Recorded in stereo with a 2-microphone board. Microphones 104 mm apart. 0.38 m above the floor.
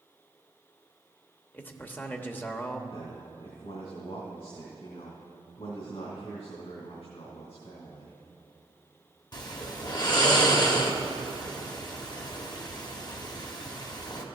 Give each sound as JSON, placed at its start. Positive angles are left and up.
{"t": 1.5, "sound": "a man speaking", "side_deg": 20, "distance_m": 0.9}
{"t": 2.9, "sound": "a man speaking", "side_deg": 65, "distance_m": 3.0}
{"t": 9.3, "sound": "snoring", "side_deg": 40, "distance_m": 1.0}